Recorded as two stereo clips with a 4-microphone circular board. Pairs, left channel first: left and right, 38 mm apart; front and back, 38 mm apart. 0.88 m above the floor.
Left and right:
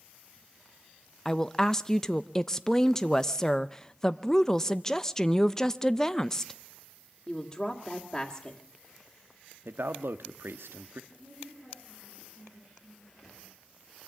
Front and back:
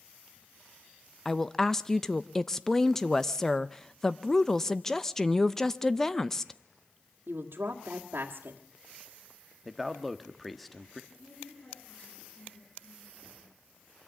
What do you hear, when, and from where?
1.2 s a woman speaking: 50° left, 0.5 m
7.3 s a woman speaking: 170° left, 2.0 m
9.7 s a man speaking: 85° right, 1.2 m
11.1 s a woman speaking: 5° right, 8.5 m